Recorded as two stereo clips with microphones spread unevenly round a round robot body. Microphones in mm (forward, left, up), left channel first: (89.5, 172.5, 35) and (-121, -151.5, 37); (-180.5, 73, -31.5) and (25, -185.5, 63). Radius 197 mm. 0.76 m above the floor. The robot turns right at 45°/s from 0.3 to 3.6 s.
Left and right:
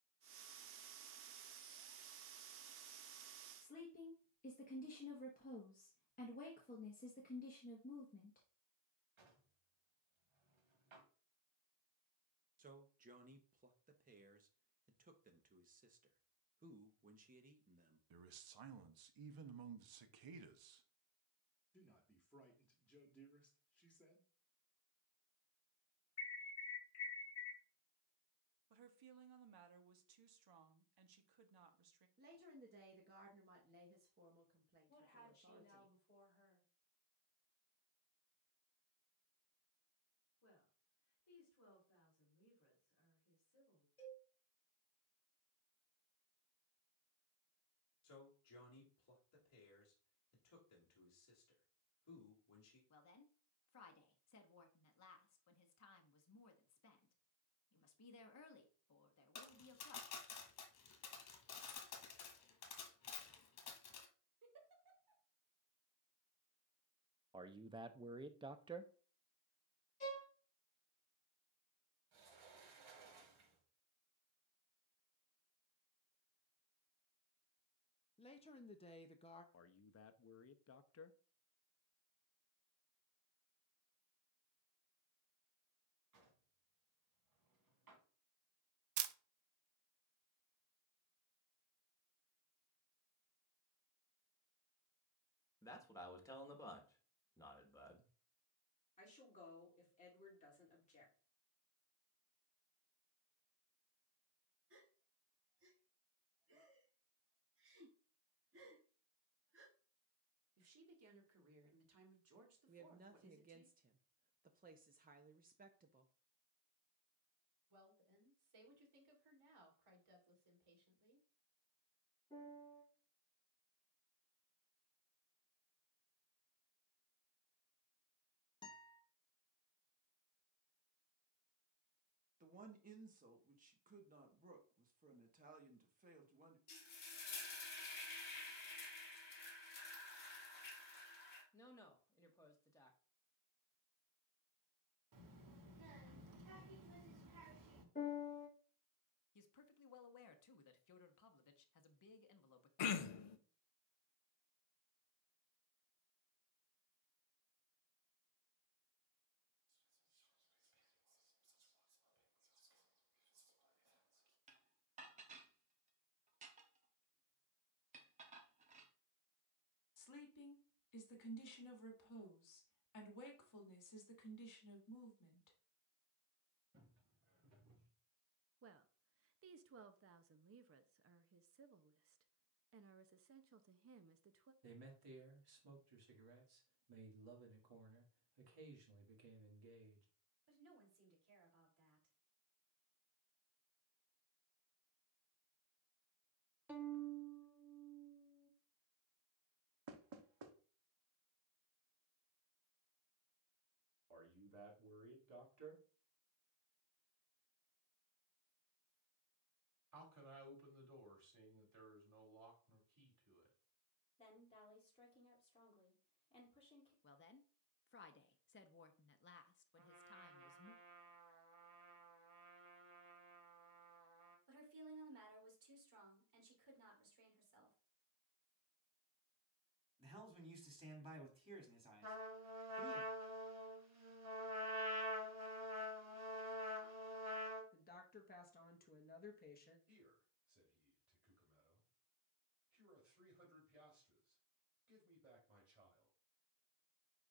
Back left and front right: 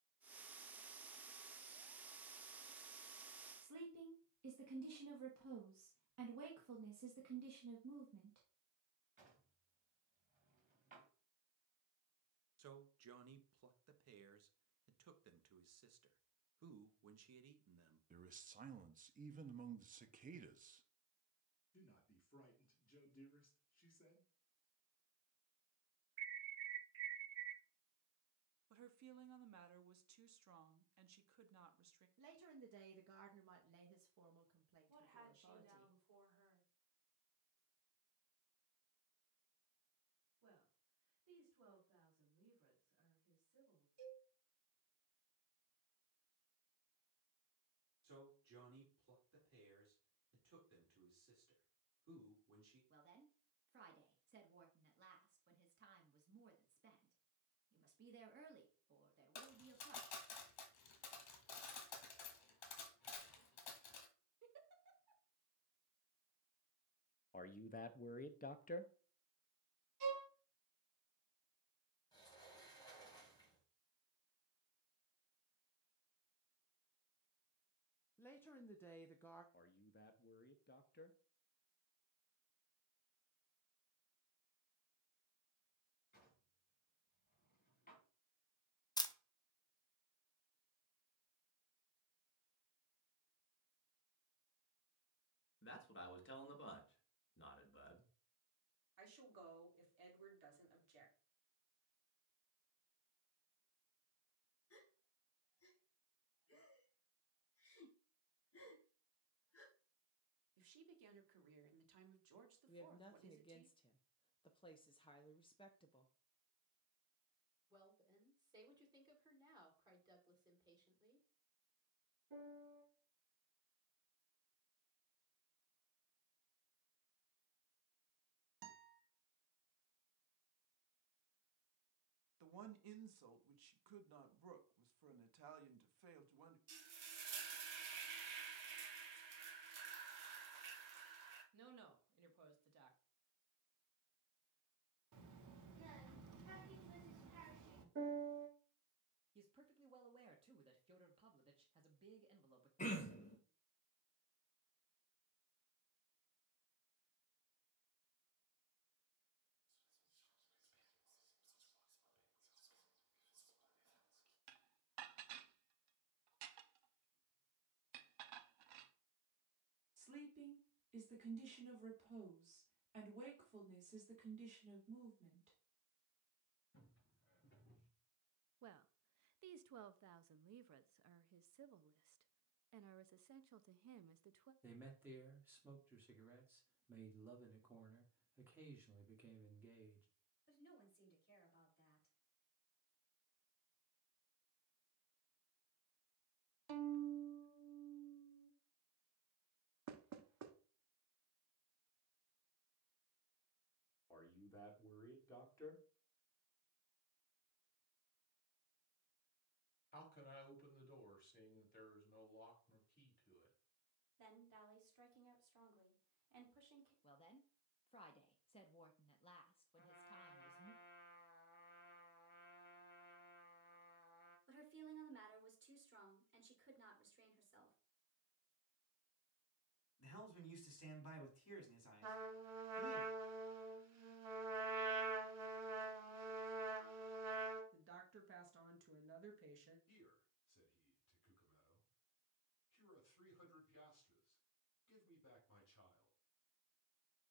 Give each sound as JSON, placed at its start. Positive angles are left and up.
{"t": 3.6, "sound": "a woman speaking", "azimuth_deg": -5, "distance_m": 1.1}
{"t": 9.2, "sound": "a drawer", "azimuth_deg": -115, "distance_m": 2.5}
{"t": 12.6, "sound": "a man speaking", "azimuth_deg": -75, "distance_m": 0.9}
{"t": 18.1, "sound": "a man speaking", "azimuth_deg": -125, "distance_m": 0.8}
{"t": 21.7, "sound": "a man speaking", "azimuth_deg": 140, "distance_m": 1.4}
{"t": 26.2, "sound": "an alarm", "azimuth_deg": 10, "distance_m": 4.0}
{"t": 28.7, "sound": "a woman speaking", "azimuth_deg": -95, "distance_m": 1.1}
{"t": 32.2, "sound": "a woman speaking", "azimuth_deg": -70, "distance_m": 1.0}
{"t": 34.9, "sound": "a woman speaking", "azimuth_deg": -10, "distance_m": 3.0}
{"t": 40.4, "sound": "a woman speaking", "azimuth_deg": 5, "distance_m": 3.0}
{"t": 44.0, "sound": "a cowbell", "azimuth_deg": -20, "distance_m": 5.5}
{"t": 48.0, "sound": "a man speaking", "azimuth_deg": 10, "distance_m": 2.0}
{"t": 52.9, "sound": "a woman speaking", "azimuth_deg": 15, "distance_m": 1.2}
{"t": 59.4, "sound": "a dropped coin", "azimuth_deg": 95, "distance_m": 1.2}
{"t": 64.4, "sound": "a giggle", "azimuth_deg": -80, "distance_m": 1.2}
{"t": 67.3, "sound": "a man speaking", "azimuth_deg": 165, "distance_m": 0.6}
{"t": 70.0, "sound": "a violin", "azimuth_deg": -15, "distance_m": 3.0}
{"t": 72.1, "sound": "a sliding door", "azimuth_deg": -150, "distance_m": 1.7}
{"t": 78.2, "sound": "a woman speaking", "azimuth_deg": 110, "distance_m": 0.6}
{"t": 79.5, "sound": "a man speaking", "azimuth_deg": 100, "distance_m": 0.6}
{"t": 86.1, "sound": "a drawer", "azimuth_deg": -165, "distance_m": 2.0}
{"t": 89.0, "sound": "a camera shutter", "azimuth_deg": -150, "distance_m": 0.6}
{"t": 95.6, "sound": "a man speaking", "azimuth_deg": 135, "distance_m": 1.2}
{"t": 99.0, "sound": "a woman speaking", "azimuth_deg": -15, "distance_m": 2.5}
{"t": 104.7, "sound": "a gasp", "azimuth_deg": 180, "distance_m": 1.8}
{"t": 110.6, "sound": "a woman speaking", "azimuth_deg": -70, "distance_m": 1.6}
{"t": 112.7, "sound": "a woman speaking", "azimuth_deg": 175, "distance_m": 0.6}
{"t": 117.7, "sound": "a woman speaking", "azimuth_deg": -135, "distance_m": 3.0}
{"t": 122.3, "sound": "a piano", "azimuth_deg": -25, "distance_m": 5.0}
{"t": 128.6, "sound": "a guitar", "azimuth_deg": -20, "distance_m": 1.1}
{"t": 132.4, "sound": "a woman speaking", "azimuth_deg": -55, "distance_m": 1.2}
{"t": 136.7, "sound": "frying", "azimuth_deg": -5, "distance_m": 2.5}
{"t": 141.5, "sound": "a woman speaking", "azimuth_deg": -20, "distance_m": 1.2}
{"t": 145.1, "sound": "a child speaking", "azimuth_deg": -85, "distance_m": 1.6}
{"t": 147.9, "sound": "a piano", "azimuth_deg": 5, "distance_m": 1.2}
{"t": 149.3, "sound": "a man speaking", "azimuth_deg": 35, "distance_m": 1.0}
{"t": 152.8, "sound": "throat clearing", "azimuth_deg": 50, "distance_m": 0.6}
{"t": 159.7, "sound": "whispering", "azimuth_deg": -100, "distance_m": 2.5}
{"t": 164.5, "sound": "dishes clattering", "azimuth_deg": -50, "distance_m": 0.7}
{"t": 170.0, "sound": "a woman speaking", "azimuth_deg": 25, "distance_m": 1.8}
{"t": 176.7, "sound": "footsteps", "azimuth_deg": 175, "distance_m": 4.0}
{"t": 178.6, "sound": "a woman speaking", "azimuth_deg": -85, "distance_m": 0.6}
{"t": 184.6, "sound": "a man speaking", "azimuth_deg": -140, "distance_m": 1.9}
{"t": 190.5, "sound": "a woman speaking", "azimuth_deg": -175, "distance_m": 3.0}
{"t": 196.7, "sound": "a violin", "azimuth_deg": -35, "distance_m": 0.8}
{"t": 199.9, "sound": "knocking", "azimuth_deg": -95, "distance_m": 1.0}
{"t": 204.1, "sound": "a man speaking", "azimuth_deg": -160, "distance_m": 2.5}
{"t": 209.9, "sound": "a man speaking", "azimuth_deg": -170, "distance_m": 3.0}
{"t": 214.2, "sound": "a woman speaking", "azimuth_deg": -15, "distance_m": 2.5}
{"t": 217.0, "sound": "a woman speaking", "azimuth_deg": 95, "distance_m": 0.7}
{"t": 219.8, "sound": "a trumpet", "azimuth_deg": -165, "distance_m": 1.4}
{"t": 224.5, "sound": "a woman speaking", "azimuth_deg": -110, "distance_m": 2.5}
{"t": 230.0, "sound": "a man speaking", "azimuth_deg": 160, "distance_m": 2.5}
{"t": 232.0, "sound": "a trumpet", "azimuth_deg": -75, "distance_m": 2.5}
{"t": 237.7, "sound": "a woman speaking", "azimuth_deg": 5, "distance_m": 1.0}
{"t": 239.9, "sound": "a man speaking", "azimuth_deg": 175, "distance_m": 3.0}